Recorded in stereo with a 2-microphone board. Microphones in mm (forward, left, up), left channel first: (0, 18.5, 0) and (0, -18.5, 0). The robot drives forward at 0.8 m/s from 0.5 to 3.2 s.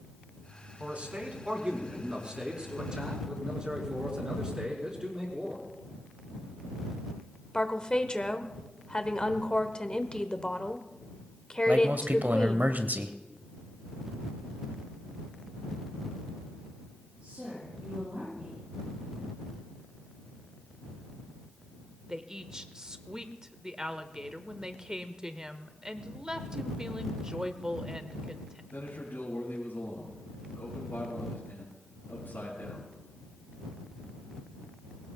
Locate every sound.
0.8 s a man speaking: 40° right (ahead or behind), 3 m; by 5.7 s 25° right (ahead or behind), 4.5 m
7.5 s a woman speaking: 25° left (ahead or behind), 1.1 m
11.7 s a man speaking: 55° right (ahead or behind), 1.3 m
17.2 s a woman speaking: 40° right (ahead or behind), 8 m
22.1 s a woman speaking: 20° right (ahead or behind), 0.8 m
28.7 s a man speaking: 70° left (ahead or behind), 4.5 m